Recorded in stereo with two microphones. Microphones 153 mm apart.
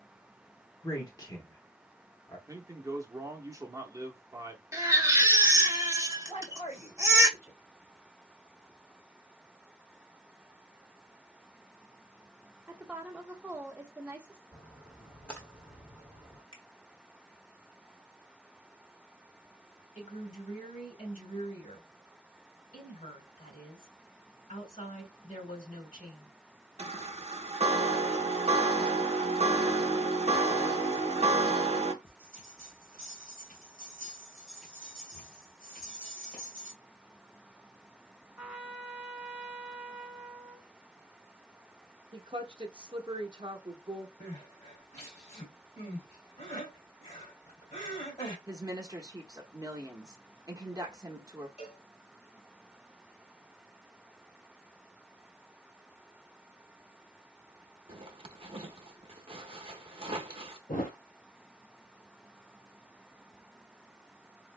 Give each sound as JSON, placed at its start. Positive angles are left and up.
{"t": 0.8, "sound": "a man speaking", "side_deg": 25, "distance_m": 0.8}
{"t": 2.5, "sound": "a man speaking", "side_deg": -20, "distance_m": 0.7}
{"t": 4.7, "sound": "a baby crying", "side_deg": -20, "distance_m": 0.8}
{"t": 6.3, "sound": "a man speaking", "side_deg": 40, "distance_m": 2.5}
{"t": 12.7, "sound": "a woman speaking", "side_deg": -10, "distance_m": 1.2}
{"t": 14.5, "sound": "a splash", "side_deg": 10, "distance_m": 1.2}
{"t": 16.5, "sound": "a finger snap", "side_deg": 30, "distance_m": 1.3}
{"t": 19.9, "sound": "a woman speaking", "side_deg": 45, "distance_m": 3.0}
{"t": 26.8, "sound": "a chime", "side_deg": -45, "distance_m": 0.7}
{"t": 32.0, "sound": "a bell", "side_deg": 65, "distance_m": 2.5}
{"t": 38.4, "sound": "a trumpet", "side_deg": -10, "distance_m": 0.6}
{"t": 42.1, "sound": "a woman speaking", "side_deg": -35, "distance_m": 0.8}
{"t": 44.2, "sound": "crying", "side_deg": 40, "distance_m": 2.5}
{"t": 48.5, "sound": "a woman speaking", "side_deg": -25, "distance_m": 0.9}
{"t": 51.6, "sound": "a cowbell", "side_deg": 45, "distance_m": 2.0}
{"t": 57.9, "sound": "a zipper", "side_deg": -40, "distance_m": 0.8}
{"t": 60.7, "sound": "a thud", "side_deg": 65, "distance_m": 1.5}